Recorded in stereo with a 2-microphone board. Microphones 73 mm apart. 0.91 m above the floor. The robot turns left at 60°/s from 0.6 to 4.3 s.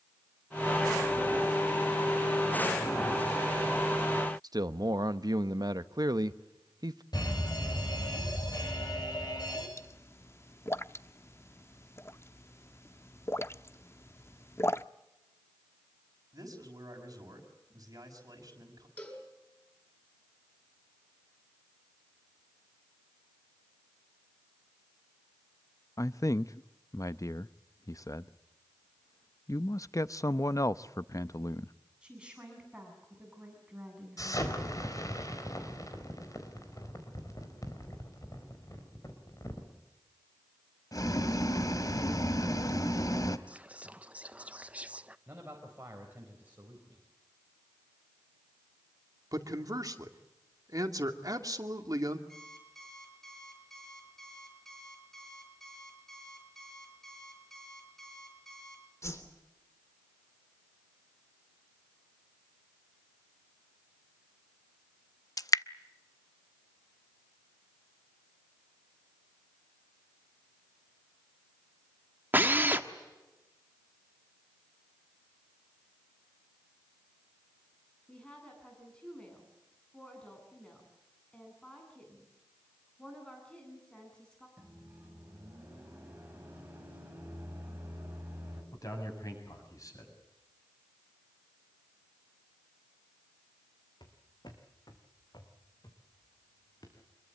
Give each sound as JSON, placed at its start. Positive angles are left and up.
{"t": 4.4, "sound": "a man speaking", "side_deg": -60, "distance_m": 1.0}
{"t": 7.1, "sound": "a fire alarm", "side_deg": 70, "distance_m": 8.0}
{"t": 9.8, "sound": "a pop", "side_deg": 35, "distance_m": 0.6}
{"t": 16.3, "sound": "a man speaking", "side_deg": -50, "distance_m": 6.0}
{"t": 19.0, "sound": "a cowbell", "side_deg": 20, "distance_m": 8.0}
{"t": 26.0, "sound": "a man speaking", "side_deg": 50, "distance_m": 0.6}
{"t": 32.0, "sound": "a woman speaking", "side_deg": -15, "distance_m": 7.5}
{"t": 34.2, "sound": "an explosion", "side_deg": 50, "distance_m": 4.0}
{"t": 40.9, "sound": "boiling", "side_deg": 50, "distance_m": 1.4}
{"t": 43.5, "sound": "whispering", "side_deg": -20, "distance_m": 0.7}
{"t": 45.3, "sound": "a man speaking", "side_deg": -30, "distance_m": 4.5}
{"t": 49.3, "sound": "a man speaking", "side_deg": -55, "distance_m": 2.5}
{"t": 52.3, "sound": "an alarm clock", "side_deg": 5, "distance_m": 7.5}
{"t": 59.0, "sound": "a whoosh", "side_deg": 40, "distance_m": 3.5}
{"t": 65.4, "sound": "dripping", "side_deg": 55, "distance_m": 0.6}
{"t": 72.3, "sound": "a drill", "side_deg": -25, "distance_m": 1.4}
{"t": 78.1, "sound": "a woman speaking", "side_deg": 10, "distance_m": 9.0}
{"t": 84.6, "sound": "a microwave", "side_deg": -25, "distance_m": 6.0}
{"t": 88.7, "sound": "a man speaking", "side_deg": 50, "distance_m": 7.5}
{"t": 94.0, "sound": "footsteps", "side_deg": 75, "distance_m": 3.5}